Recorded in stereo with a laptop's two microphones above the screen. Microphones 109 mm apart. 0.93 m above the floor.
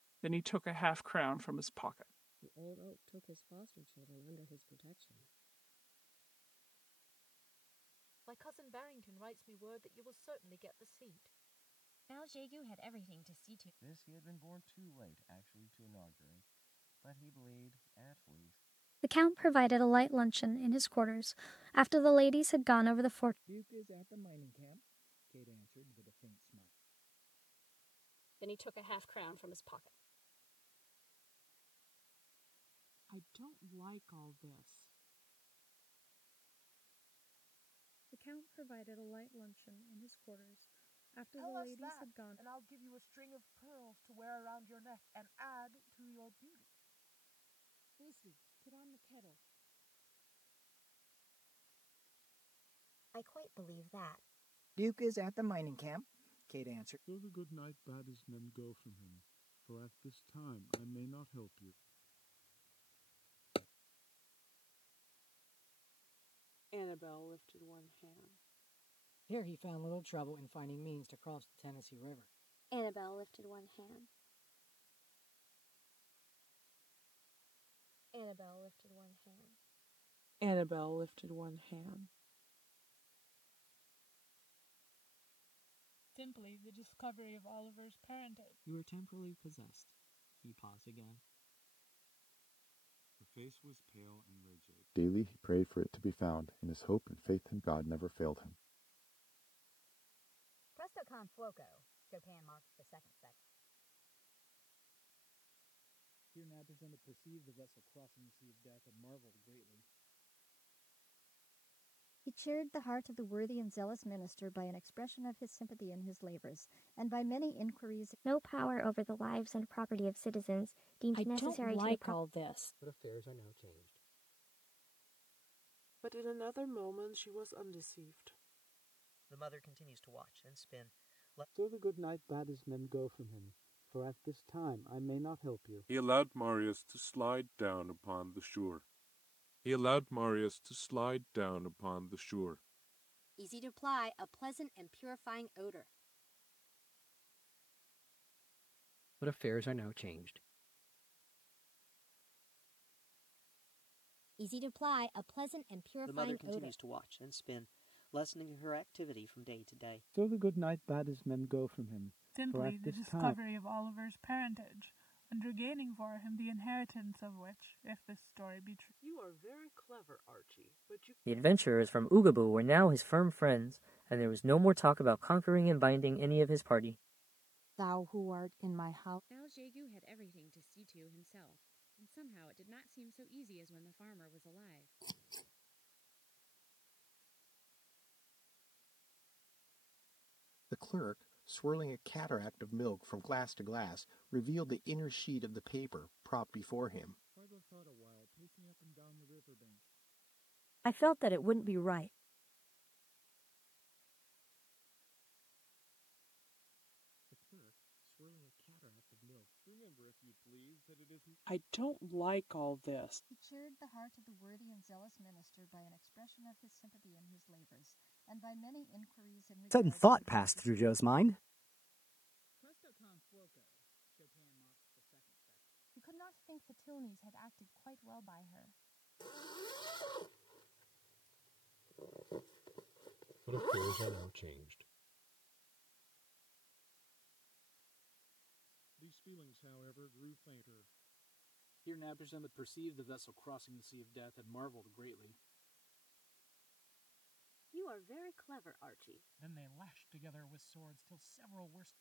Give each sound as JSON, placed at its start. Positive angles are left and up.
{"t": 0.2, "sound": "a woman speaking", "side_deg": 5}
{"t": 2.4, "sound": "a woman speaking", "side_deg": -55}
{"t": 8.3, "sound": "a woman speaking", "side_deg": -5}
{"t": 12.1, "sound": "a woman speaking", "side_deg": 5}
{"t": 13.8, "sound": "a man speaking", "side_deg": 10}
{"t": 19.0, "sound": "a woman speaking", "side_deg": 0}
{"t": 23.5, "sound": "a man speaking", "side_deg": -80}
{"t": 28.4, "sound": "a woman speaking", "side_deg": 65}
{"t": 33.1, "sound": "a woman speaking", "side_deg": -50}
{"t": 38.1, "sound": "a woman speaking", "side_deg": 20}
{"t": 41.4, "sound": "a woman speaking", "side_deg": -25}
{"t": 48.0, "sound": "a woman speaking", "side_deg": -55}
{"t": 53.1, "sound": "a woman speaking", "side_deg": 25}
{"t": 54.8, "sound": "a man speaking", "side_deg": -30}
{"t": 57.1, "sound": "a man speaking", "side_deg": 60}
{"t": 60.7, "sound": "chopping", "side_deg": 60}
{"t": 66.7, "sound": "a woman speaking", "side_deg": 65}
{"t": 69.3, "sound": "a man speaking", "side_deg": 65}
{"t": 72.7, "sound": "a woman speaking", "side_deg": 45}
{"t": 78.1, "sound": "a woman speaking", "side_deg": -50}
{"t": 80.4, "sound": "a woman speaking", "side_deg": -60}
{"t": 86.2, "sound": "a woman speaking", "side_deg": 80}
{"t": 88.7, "sound": "a man speaking", "side_deg": 85}
{"t": 93.2, "sound": "a man speaking", "side_deg": -80}
{"t": 95.0, "sound": "a man speaking", "side_deg": 50}
{"t": 100.8, "sound": "a woman speaking", "side_deg": 25}
{"t": 106.3, "sound": "a man speaking", "side_deg": 30}
{"t": 112.3, "sound": "a woman speaking", "side_deg": 25}
{"t": 118.2, "sound": "a woman speaking", "side_deg": 10}
{"t": 121.1, "sound": "a woman speaking", "side_deg": 60}
{"t": 122.8, "sound": "a man speaking", "side_deg": 50}
{"t": 126.0, "sound": "a woman speaking", "side_deg": -20}
{"t": 129.3, "sound": "a man speaking", "side_deg": 0}
{"t": 131.6, "sound": "a man speaking", "side_deg": -50}
{"t": 135.9, "sound": "a man speaking", "side_deg": -20}
{"t": 139.7, "sound": "a man speaking", "side_deg": 0}
{"t": 143.4, "sound": "a woman speaking", "side_deg": 0}
{"t": 149.2, "sound": "a man speaking", "side_deg": 15}
{"t": 154.4, "sound": "a woman speaking", "side_deg": -60}
{"t": 156.1, "sound": "a man speaking", "side_deg": 60}
{"t": 160.1, "sound": "a man speaking", "side_deg": -20}
{"t": 162.3, "sound": "a woman speaking", "side_deg": -25}
{"t": 169.0, "sound": "a woman speaking", "side_deg": 15}
{"t": 171.3, "sound": "a man speaking", "side_deg": -25}
{"t": 177.8, "sound": "a woman speaking", "side_deg": -35}
{"t": 179.3, "sound": "a woman speaking", "side_deg": -5}
{"t": 185.0, "sound": "scissors", "side_deg": 40}
{"t": 190.7, "sound": "a man speaking", "side_deg": 45}
{"t": 197.4, "sound": "a man speaking", "side_deg": -65}
{"t": 200.8, "sound": "a woman speaking", "side_deg": 15}
{"t": 207.3, "sound": "a man speaking", "side_deg": -70}
{"t": 209.7, "sound": "a man speaking", "side_deg": 70}
{"t": 211.5, "sound": "a woman speaking", "side_deg": 70}
{"t": 213.3, "sound": "a woman speaking", "side_deg": 35}
{"t": 219.7, "sound": "a man speaking", "side_deg": 25}
{"t": 222.6, "sound": "a woman speaking", "side_deg": 45}
{"t": 226.0, "sound": "a woman speaking", "side_deg": 30}
{"t": 229.2, "sound": "a zipper", "side_deg": 50}
{"t": 233.5, "sound": "a man speaking", "side_deg": -65}
{"t": 239.0, "sound": "a man speaking", "side_deg": 60}
{"t": 241.9, "sound": "a man speaking", "side_deg": 55}
{"t": 247.7, "sound": "a woman speaking", "side_deg": 20}
{"t": 249.4, "sound": "a man speaking", "side_deg": 0}